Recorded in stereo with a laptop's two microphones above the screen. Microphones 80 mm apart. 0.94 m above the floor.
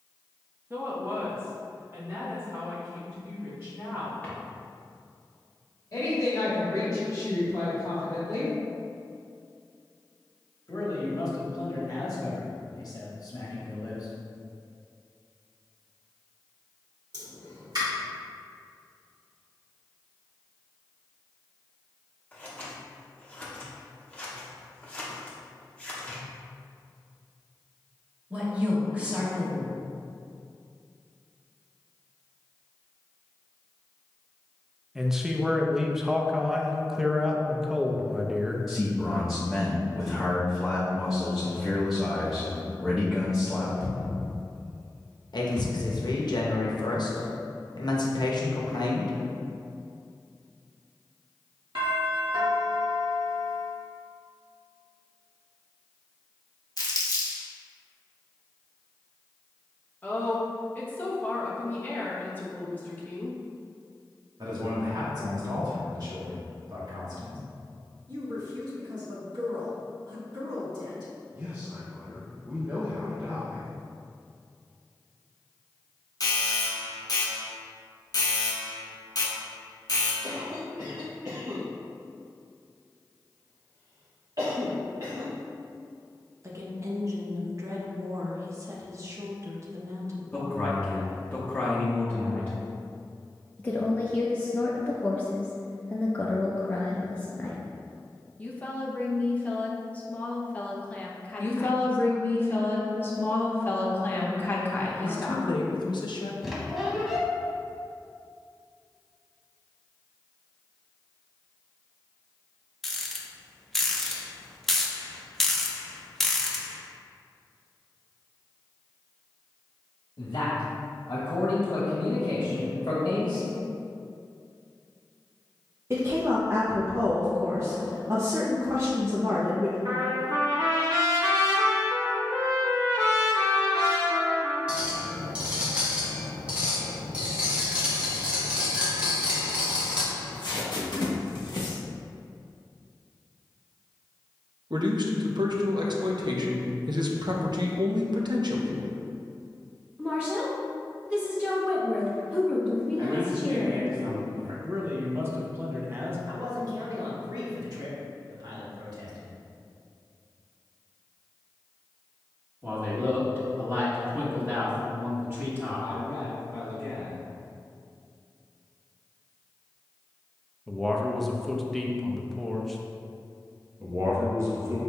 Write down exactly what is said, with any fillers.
So it was, and that is how I came to be rich now. Anything I can reach, she replied confidently. Surely you must have plundered Asgard, he said, smacking her lips. What yokes are for? And see where it leaves Hawkeye, clear out and cold, my dear. See bronzed men with hard, flat muscles and fearless eyes, ready gun slap. eighteen sixty-three, January first, Emancipation proclaimed. Oh, it's so far up in the air, answered old Mister King. That is one of the habits amongst all tournament children, thought Constance. You refuse because of a girl. A girl, Dent. Yes, Nightblood. We know how to die. Like an engine of dread war, he set his shoulder to the mountain. Don't cry, kid. Don't cry anymore tonight. He could only hear the snort of the horses and the guttural cry of the snipe. You fella bring me fella, small fella clam, kai You fella bring me fella, small fella clam, kai kai. It's too late with Missus Shep. That, according to a communication from Ace. It came up apropos, of course, of certain questions of art in which... Reduced to personal exploitation is his property only potentially. Marshall? This is John Wentworth, who roomed with me last year. Really, you must have plundered Asgard. I wasn't counting on three for the trip, the pilot protested. While they looked, a light twinkled out from among the treetops. I read while again. The water was a foot deep on the porch. The water was a foot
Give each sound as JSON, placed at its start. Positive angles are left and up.
{"t": 0.7, "sound": "a woman speaking", "side_deg": -30, "distance_m": 0.7}
{"t": 4.2, "sound": "a drawer", "side_deg": 20, "distance_m": 0.8}
{"t": 5.9, "sound": "a woman speaking", "side_deg": 45, "distance_m": 1.5}
{"t": 10.7, "sound": "a man speaking", "side_deg": 50, "distance_m": 1.1}
{"t": 17.1, "sound": "a pop", "side_deg": -65, "distance_m": 2.0}
{"t": 22.3, "sound": "scissors", "side_deg": 15, "distance_m": 1.0}
{"t": 28.3, "sound": "a woman speaking", "side_deg": -20, "distance_m": 1.6}
{"t": 35.0, "sound": "a man speaking", "side_deg": -5, "distance_m": 0.6}
{"t": 38.7, "sound": "a man speaking", "side_deg": 0, "distance_m": 0.8}
{"t": 43.8, "sound": "a thud", "side_deg": 45, "distance_m": 1.2}
{"t": 45.3, "sound": "a man speaking", "side_deg": 65, "distance_m": 0.8}
{"t": 51.8, "sound": "a doorbell", "side_deg": -60, "distance_m": 1.4}
{"t": 56.8, "sound": "crumpling", "side_deg": 50, "distance_m": 0.8}
{"t": 60.0, "sound": "a woman speaking", "side_deg": 25, "distance_m": 0.8}
{"t": 64.4, "sound": "a man speaking", "side_deg": -60, "distance_m": 1.4}
{"t": 68.1, "sound": "a woman speaking", "side_deg": -75, "distance_m": 1.6}
{"t": 71.3, "sound": "a man speaking", "side_deg": -20, "distance_m": 0.6}
{"t": 76.2, "sound": "a doorbell", "side_deg": 50, "distance_m": 0.9}
{"t": 80.2, "sound": "a cough", "side_deg": -55, "distance_m": 0.8}
{"t": 86.4, "sound": "a woman speaking", "side_deg": -40, "distance_m": 0.7}
{"t": 90.3, "sound": "a man speaking", "side_deg": 20, "distance_m": 0.8}
{"t": 93.6, "sound": "a woman speaking", "side_deg": 20, "distance_m": 0.5}
{"t": 98.4, "sound": "a woman speaking", "side_deg": 20, "distance_m": 0.6}
{"t": 101.4, "sound": "a woman speaking", "side_deg": 25, "distance_m": 0.9}
{"t": 105.0, "sound": "a woman speaking", "side_deg": 70, "distance_m": 0.7}
{"t": 106.4, "sound": "a squeak", "side_deg": 0, "distance_m": 0.8}
{"t": 112.8, "sound": "a rattle", "side_deg": 5, "distance_m": 0.7}
{"t": 120.2, "sound": "a man speaking", "side_deg": 55, "distance_m": 1.2}
{"t": 125.9, "sound": "a woman speaking", "side_deg": -40, "distance_m": 0.6}
{"t": 129.8, "sound": "a trumpet", "side_deg": -65, "distance_m": 1.1}
{"t": 134.7, "sound": "a clink", "side_deg": -15, "distance_m": 0.8}
{"t": 140.1, "sound": "tape being pulled", "side_deg": 65, "distance_m": 0.9}
{"t": 144.7, "sound": "a man speaking", "side_deg": -65, "distance_m": 0.6}
{"t": 150.0, "sound": "a woman speaking", "side_deg": -15, "distance_m": 1.1}
{"t": 153.0, "sound": "a man speaking", "side_deg": -80, "distance_m": 1.9}
{"t": 154.6, "sound": "a man speaking", "side_deg": -30, "distance_m": 0.6}
{"t": 156.3, "sound": "a man speaking", "side_deg": -55, "distance_m": 1.3}
{"t": 162.6, "sound": "a man speaking", "side_deg": -30, "distance_m": 1.3}
{"t": 165.8, "sound": "a man speaking", "side_deg": 45, "distance_m": 1.6}
{"t": 170.7, "sound": "a man speaking", "side_deg": 0, "distance_m": 0.6}
{"t": 173.8, "sound": "a man speaking", "side_deg": -40, "distance_m": 1.0}